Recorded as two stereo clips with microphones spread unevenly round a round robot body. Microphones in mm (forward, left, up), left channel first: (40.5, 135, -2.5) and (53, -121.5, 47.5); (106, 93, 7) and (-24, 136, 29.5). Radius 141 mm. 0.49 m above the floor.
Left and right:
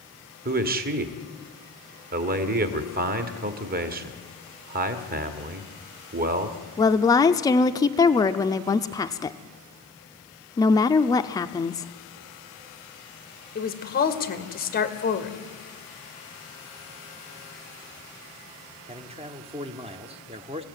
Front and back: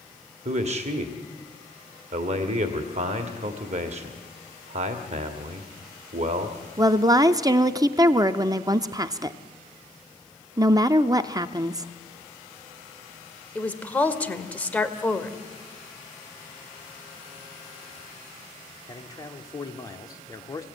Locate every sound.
0.5 s a man speaking: 150° right, 1.5 m
6.8 s a woman speaking: 115° left, 0.7 m
13.6 s a woman speaking: 55° left, 2 m
18.9 s a man speaking: 20° right, 1.5 m